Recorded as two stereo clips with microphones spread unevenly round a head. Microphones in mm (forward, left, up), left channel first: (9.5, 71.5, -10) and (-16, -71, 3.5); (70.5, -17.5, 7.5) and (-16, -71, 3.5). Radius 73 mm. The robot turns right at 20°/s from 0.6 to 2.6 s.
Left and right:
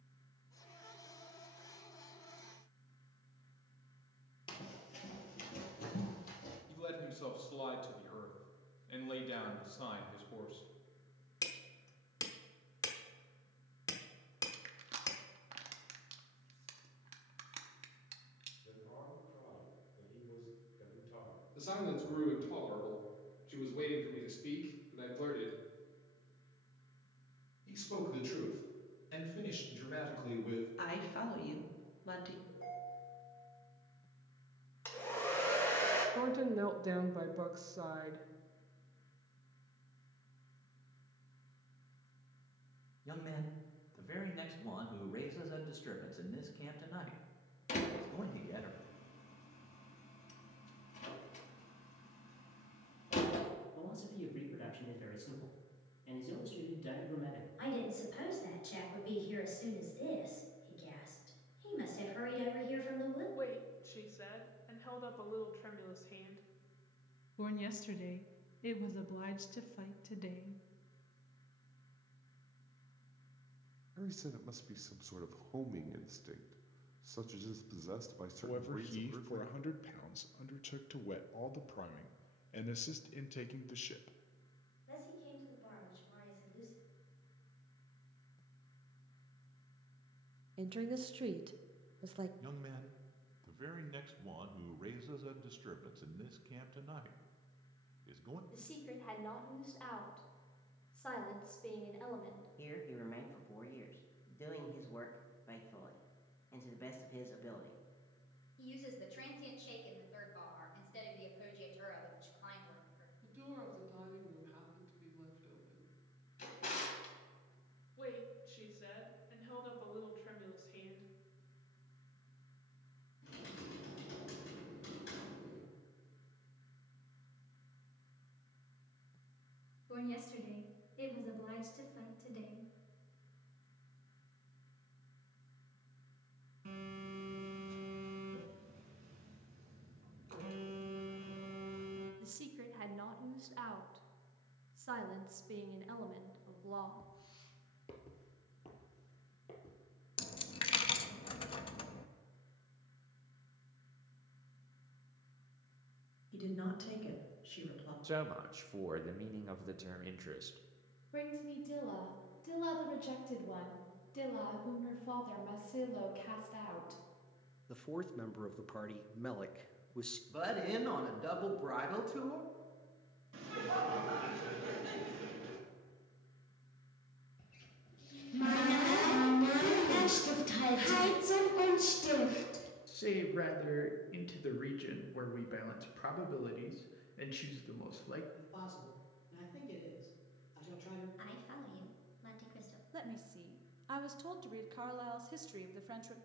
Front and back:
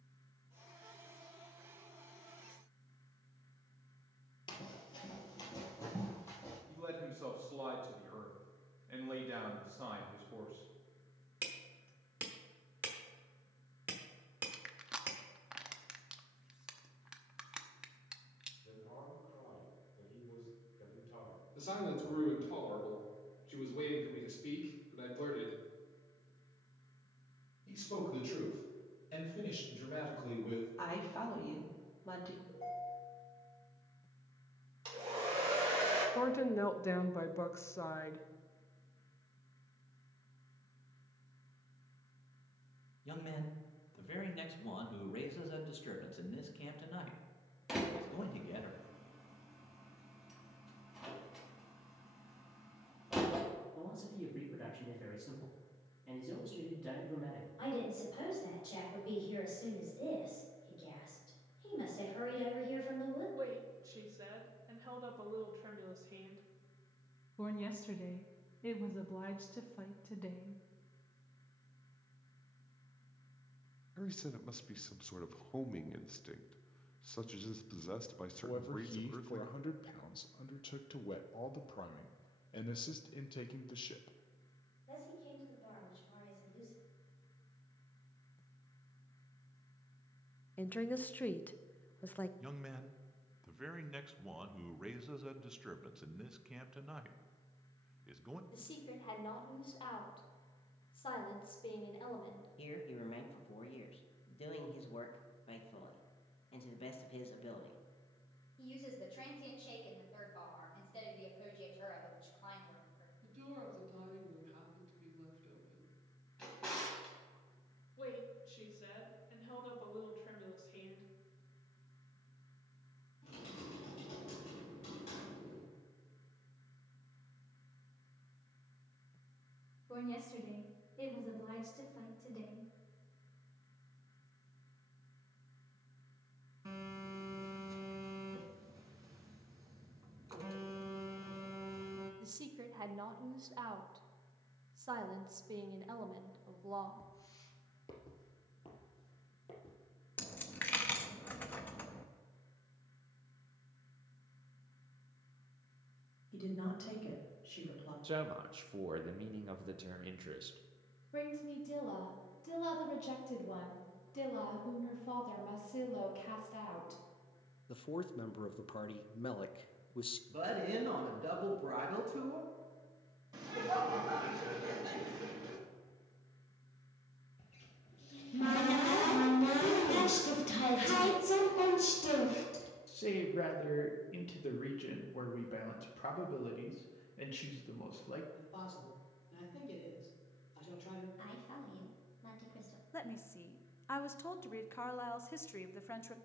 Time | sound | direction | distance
4.5 | running footsteps | 30° left | 1.7 m
6.7 | a man speaking | 135° left | 1.3 m
11.4 | hammering | 140° left | 1.0 m
14.5 | crushing | 65° right | 0.9 m
18.6 | a man speaking | 45° left | 5 m
21.6 | a man speaking | 45° left | 4 m
27.7 | a man speaking | 75° left | 4 m
30.8 | a woman speaking | 105° left | 1.7 m
32.5 | a ringtone | 80° left | 4 m
34.9 | a hair dryer | 155° left | 1.7 m
36.1 | a woman speaking | 35° right | 0.8 m
43.0 | a man speaking | 15° left | 1.5 m
47.7 | a door slam | 125° left | 1.2 m
53.8 | a man speaking | 115° left | 2.5 m
57.6 | a woman speaking | 95° left | 4 m
63.4 | a woman speaking | 150° left | 1.1 m
67.4 | a woman speaking | 115° left | 0.7 m
74.0 | a man speaking | 45° right | 0.5 m
78.4 | a man speaking | 70° left | 0.5 m
84.9 | a woman speaking | 75° left | 4.5 m
90.6 | a woman speaking | 40° right | 0.6 m
92.4 | a man speaking | 75° right | 0.7 m
98.5 | a woman speaking | straight ahead | 1.8 m
102.6 | a man speaking | 5° left | 1.3 m
108.6 | a woman speaking | 90° left | 3 m
113.2 | a woman speaking | 175° right | 3 m
116.4 | a drawer | 115° left | 2 m
118.0 | a woman speaking | 55° left | 2.5 m
123.2 | typing on a keyboard | 80° left | 4 m
129.9 | a woman speaking | 105° left | 3 m
136.7 | a phone buzzing | 95° right | 2 m
142.2 | a woman speaking | 95° right | 1.0 m
147.0 | footsteps | 30° left | 1.3 m
150.2 | a dropped coin | 85° left | 0.5 m
156.3 | a woman speaking | 75° left | 2 m
158.0 | a man speaking | 165° right | 0.5 m
161.1 | a woman speaking | 45° left | 2 m
167.7 | a man speaking | 5° right | 0.6 m
170.3 | a woman speaking | 175° left | 1.4 m
173.3 | laughter | 100° right | 2.5 m
177.4 | a cupboard door | 55° left | 1.3 m
182.9 | a man speaking | 70° left | 0.9 m
188.3 | a man speaking | 40° left | 3 m
191.2 | a woman speaking | 85° left | 2 m
192.9 | a woman speaking | 35° right | 0.8 m